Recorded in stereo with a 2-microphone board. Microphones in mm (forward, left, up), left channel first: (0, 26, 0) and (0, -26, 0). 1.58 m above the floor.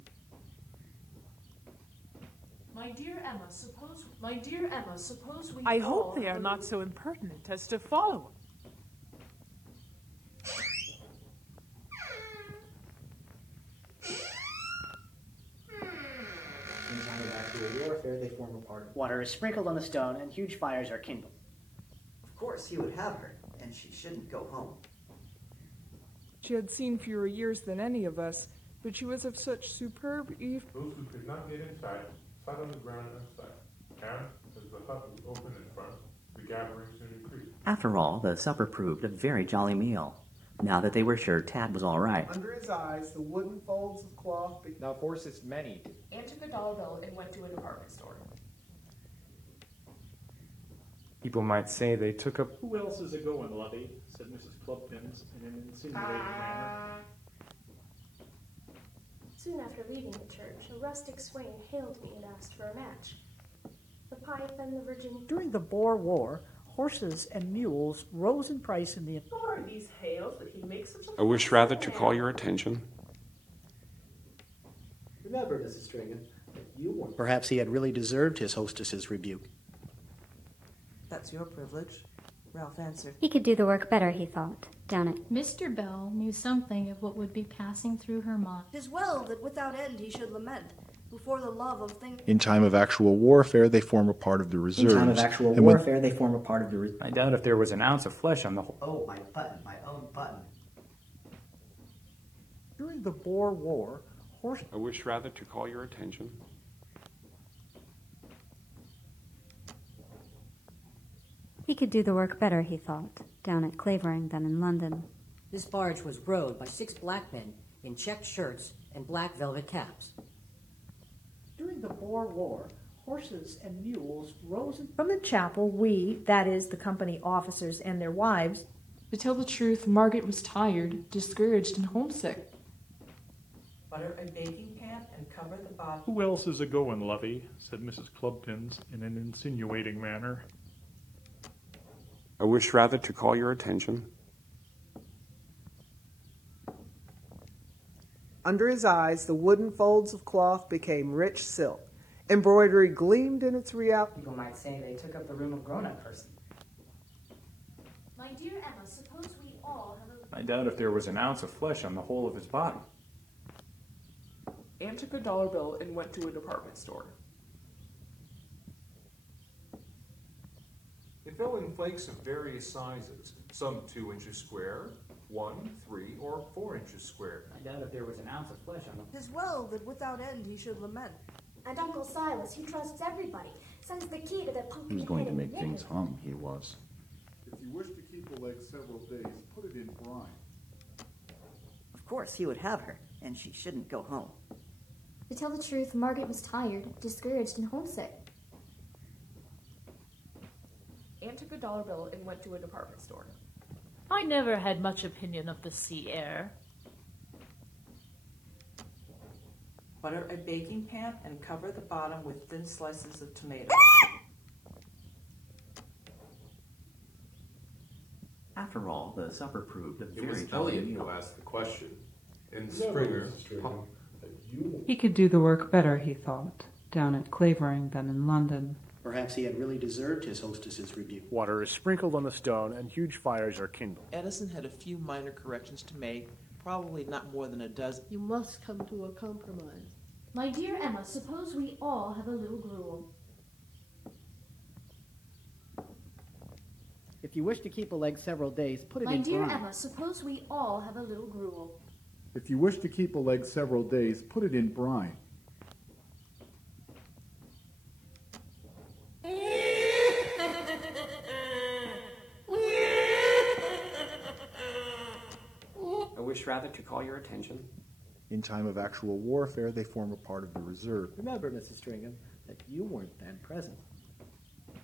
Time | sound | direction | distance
2.7 | a woman speaking | 55° left (ahead or behind) | 9 m
4.2 | a woman speaking | 85° left | 5.5 m
5.7 | a woman speaking | 55° right (ahead or behind) | 0.7 m
10.4 | a squeak | 65° right (ahead or behind) | 5 m
16.9 | a man speaking | 80° right | 6.5 m
18.9 | a man speaking | 20° left (ahead or behind) | 2.5 m
22.2 | a man speaking | 75° left (ahead or behind) | 5.5 m
26.4 | a woman speaking | 35° right (ahead or behind) | 0.9 m
30.7 | a man speaking | 80° left | 6.5 m
37.7 | a man speaking | 55° right (ahead or behind) | 1.3 m
42.3 | a woman speaking | 55° right (ahead or behind) | 7.5 m
44.8 | a man speaking | 10° left (ahead or behind) | 2 m
46.1 | a woman speaking | 80° left | 8.5 m
51.2 | a man speaking | 50° right (ahead or behind) | 1.3 m
52.6 | a man speaking | 55° right (ahead or behind) | 4 m
55.9 | a trumpet | 80° left | 7 m
59.4 | a woman speaking | 75° right (ahead or behind) | 6 m
65.3 | a man speaking | 50° left (ahead or behind) | 1.2 m
69.3 | a woman speaking | 50° left (ahead or behind) | 9 m
71.2 | a man speaking | 5° left (ahead or behind) | 1.3 m
75.2 | a man speaking | 70° left (ahead or behind) | 6 m
77.2 | a man speaking | 10° left (ahead or behind) | 1.1 m
81.1 | a woman speaking | 80° left | 2.5 m
83.2 | a woman speaking | 35° right (ahead or behind) | 1.1 m
85.3 | a woman speaking | 25° left (ahead or behind) | 2 m
88.7 | a woman speaking | 5° right (ahead or behind) | 3.5 m
92.3 | a man speaking | 10° right (ahead or behind) | 0.6 m
94.8 | a man speaking | 45° right (ahead or behind) | 2.5 m
97.0 | a man speaking | 65° right (ahead or behind) | 1.0 m
98.8 | a man speaking | 60° left (ahead or behind) | 10 m
102.8 | a man speaking | 65° left (ahead or behind) | 1.7 m
104.7 | a man speaking | 30° right (ahead or behind) | 1.2 m
111.7 | a woman speaking | 50° left (ahead or behind) | 0.6 m
115.5 | a man speaking | 55° left (ahead or behind) | 2 m
121.6 | a man speaking | 35° right (ahead or behind) | 4 m
125.0 | a woman speaking | 40° left (ahead or behind) | 1.6 m
129.1 | a woman speaking | 20° left (ahead or behind) | 2.5 m
133.9 | a woman speaking | 55° left (ahead or behind) | 9 m
136.1 | a man speaking | 35° left (ahead or behind) | 1.5 m
142.4 | a man speaking | 75° right (ahead or behind) | 0.6 m
148.4 | a woman speaking | 60° right (ahead or behind) | 1.0 m
154.2 | a man speaking | 75° left (ahead or behind) | 8 m
158.2 | a woman speaking | 65° left (ahead or behind) | 10 m
160.3 | a man speaking | 85° right | 2.5 m
164.8 | a woman speaking | 70° left (ahead or behind) | 2.5 m
171.2 | a man speaking | 70° right (ahead or behind) | 5 m
177.5 | a man speaking | 70° right (ahead or behind) | 4 m
179.1 | a woman speaking | 80° left | 2 m
181.7 | a woman speaking | 75° right (ahead or behind) | 6 m
184.9 | a man speaking | 25° right (ahead or behind) | 1.1 m
187.5 | a man speaking | 70° left (ahead or behind) | 4 m
191.9 | a man speaking | 45° right (ahead or behind) | 1.3 m
195.3 | a woman speaking | 75° left (ahead or behind) | 3 m
201.2 | a woman speaking | 65° right (ahead or behind) | 3 m
204.1 | a woman speaking | 40° left (ahead or behind) | 1.4 m
210.0 | a woman speaking | 60° left (ahead or behind) | 4 m
213.7 | a baby crying | 60° left (ahead or behind) | 1.0 m
218.6 | a man speaking | 50° left (ahead or behind) | 3 m
220.2 | a man speaking | 70° left (ahead or behind) | 4 m
222.7 | a man speaking | 40° left (ahead or behind) | 6.5 m
224.9 | a woman speaking | 30° left (ahead or behind) | 1.4 m
229.0 | a man speaking | 15° left (ahead or behind) | 4 m
231.3 | a man speaking | 40° right (ahead or behind) | 0.6 m
234.1 | a woman speaking | centre (ahead or behind) | 2 m
238.1 | a woman speaking | 25° right (ahead or behind) | 1.9 m
240.3 | a woman speaking | 70° right (ahead or behind) | 3 m
247.2 | a man speaking | 25° left (ahead or behind) | 0.9 m
249.0 | a woman speaking | 80° right | 3 m
252.3 | a man speaking | 55° left (ahead or behind) | 1.0 m
259.2 | laughter | 10° right (ahead or behind) | 1.4 m
266.2 | a man speaking | 55° left (ahead or behind) | 3 m
268.3 | a man speaking | 80° right | 0.8 m
271.2 | a man speaking | 45° left (ahead or behind) | 2 m